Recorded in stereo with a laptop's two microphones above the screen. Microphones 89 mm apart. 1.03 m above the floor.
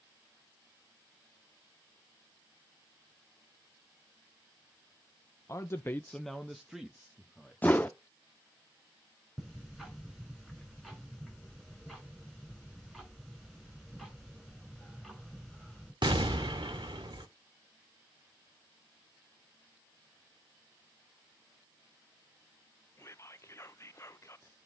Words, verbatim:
Our debates are now in the streets. Right.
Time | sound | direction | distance
5.5 | a man speaking | 35° left (ahead or behind) | 0.6 m
7.6 | a whoosh | 20° left (ahead or behind) | 0.6 m
9.4 | ticking | centre (ahead or behind) | 4.5 m
16.0 | an explosion | 65° right (ahead or behind) | 1.2 m
23.0 | whispering | 35° left (ahead or behind) | 0.6 m